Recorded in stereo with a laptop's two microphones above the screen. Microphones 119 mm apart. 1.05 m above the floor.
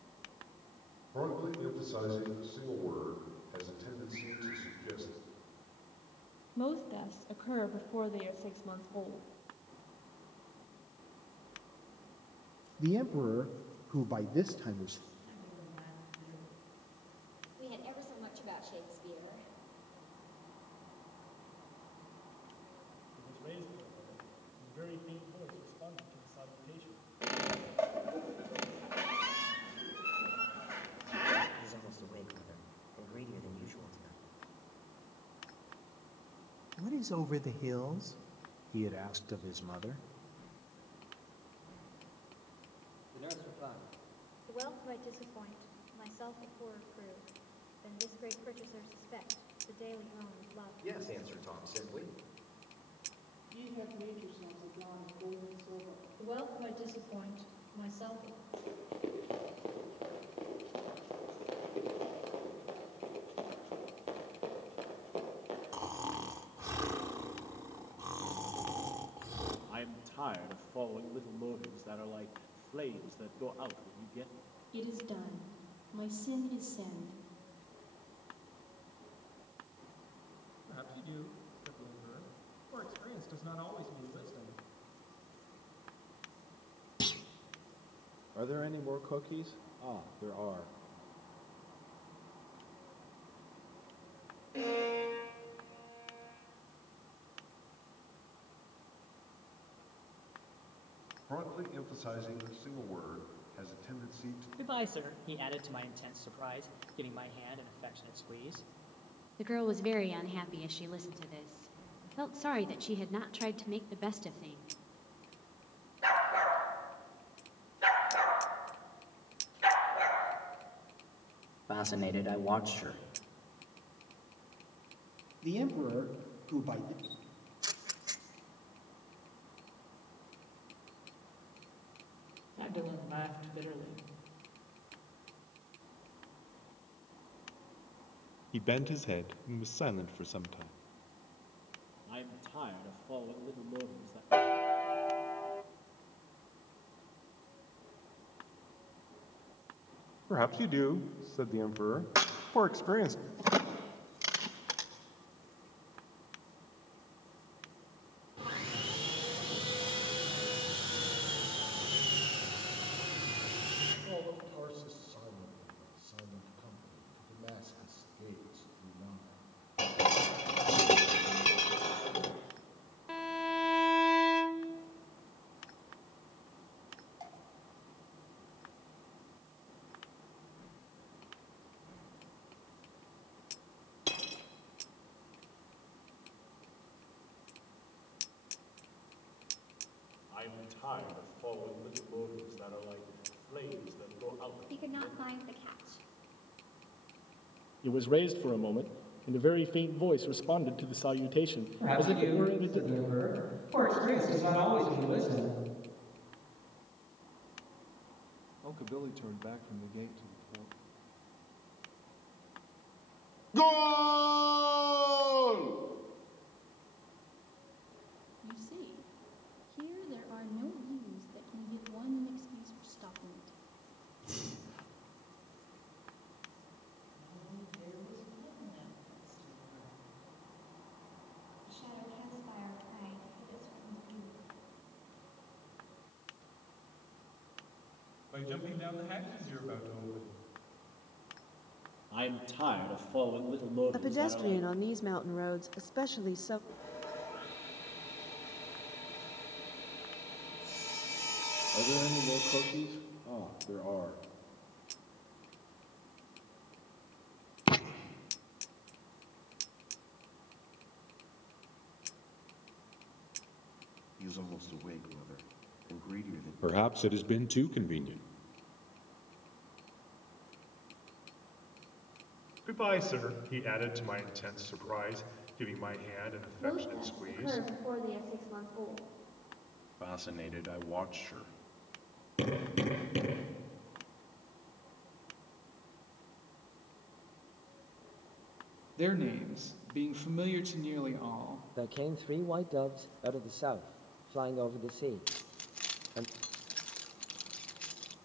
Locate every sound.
1.1 s a man speaking: 50° right (ahead or behind), 5.5 m
4.1 s a bird: 90° right, 9.5 m
6.6 s a woman speaking: 60° left (ahead or behind), 1.2 m
12.8 s a man speaking: 35° right (ahead or behind), 0.7 m
15.2 s a woman speaking: 70° right (ahead or behind), 9.5 m
17.6 s a woman speaking: 55° right (ahead or behind), 4 m
23.2 s a man speaking: 20° right (ahead or behind), 6.5 m
27.2 s a squeak: 25° right (ahead or behind), 1.1 m
31.6 s a man speaking: 25° left (ahead or behind), 4 m
36.8 s a man speaking: 30° right (ahead or behind), 0.7 m
43.1 s a man speaking: 55° right (ahead or behind), 2 m
44.5 s a woman speaking: 15° left (ahead or behind), 4 m
50.8 s a man speaking: 10° right (ahead or behind), 4 m
53.5 s a woman speaking: 70° right (ahead or behind), 2.5 m
56.2 s a woman speaking: 65° right (ahead or behind), 4 m
58.5 s running footsteps: 70° right (ahead or behind), 4 m; by 62.3 s 60° right (ahead or behind), 8.5 m
61.3 s running footsteps: 55° right (ahead or behind), 10 m; by 65.6 s 65° right (ahead or behind), 8 m
65.7 s snoring: 25° right (ahead or behind), 1.6 m
69.7 s a man speaking: 20° right (ahead or behind), 1.1 m
74.7 s a woman speaking: 50° right (ahead or behind), 3 m
80.7 s a man speaking: 40° left (ahead or behind), 4.5 m
87.0 s a clunk: 40° left (ahead or behind), 0.5 m
88.3 s a man speaking: 45° right (ahead or behind), 1.0 m
94.5 s a violin: 30° right (ahead or behind), 6 m
101.3 s a man speaking: 10° right (ahead or behind), 5 m
104.6 s a man speaking: 45° right (ahead or behind), 0.9 m
109.4 s a woman speaking: 5° right (ahead or behind), 1.0 m
116.0 s a dog barking: 35° right (ahead or behind), 8.5 m
121.7 s a man speaking: 30° left (ahead or behind), 2 m
125.4 s a man speaking: 75° right (ahead or behind), 2 m
127.0 s a camera shutter: 35° right (ahead or behind), 1.0 m
132.6 s a woman speaking: 70° right (ahead or behind), 3.5 m
138.5 s a man speaking: 70° left (ahead or behind), 0.6 m
142.1 s a man speaking: 65° right (ahead or behind), 1.0 m
144.3 s a piano: 15° left (ahead or behind), 0.6 m
150.3 s a man speaking: 30° left (ahead or behind), 1.2 m
152.2 s a crack: 25° right (ahead or behind), 1.0 m
158.4 s sawing: 55° right (ahead or behind), 3 m
164.1 s a man speaking: 50° right (ahead or behind), 5 m
169.8 s dishes clattering: 80° left, 1.5 m
173.1 s a violin: 5° right (ahead or behind), 0.8 m
177.2 s dripping: 35° right (ahead or behind), 2.5 m
184.1 s cutlery clinking: 70° right (ahead or behind), 1.3 m
190.3 s a man speaking: 25° left (ahead or behind), 5.5 m
194.7 s a woman speaking: 55° right (ahead or behind), 2.5 m
197.8 s a man speaking: 45° left (ahead or behind), 1.0 m
201.8 s a man speaking: 70° right (ahead or behind), 7 m
208.6 s a man speaking: 50° right (ahead or behind), 1.0 m
213.5 s a shout: 20° left (ahead or behind), 1.8 m
218.4 s a woman speaking: 40° right (ahead or behind), 1.7 m
224.2 s breathing: 5° right (ahead or behind), 3 m
227.2 s a woman speaking: 80° right, 8 m
231.7 s a woman speaking: 65° right (ahead or behind), 6.5 m
238.3 s a man speaking: 20° right (ahead or behind), 5.5 m
242.1 s a man speaking: 70° right (ahead or behind), 2 m
243.9 s a woman speaking: 35° left (ahead or behind), 0.5 m
246.7 s sawing: 25° left (ahead or behind), 3 m
251.7 s a man speaking: 35° left (ahead or behind), 1.8 m
257.7 s writing: 40° left (ahead or behind), 0.6 m
264.2 s a man speaking: 20° left (ahead or behind), 2 m
266.6 s a man speaking: 75° left (ahead or behind), 0.6 m
272.7 s a man speaking: 5° left (ahead or behind), 4 m
276.6 s a woman speaking: 35° right (ahead or behind), 3 m
280.0 s a man speaking: centre (ahead or behind), 2.5 m
282.4 s hammering: 80° right, 7 m
289.0 s a man speaking: 75° right (ahead or behind), 1.3 m
291.8 s a man speaking: 45° right (ahead or behind), 0.5 m
295.3 s keys jangling: 10° left (ahead or behind), 0.9 m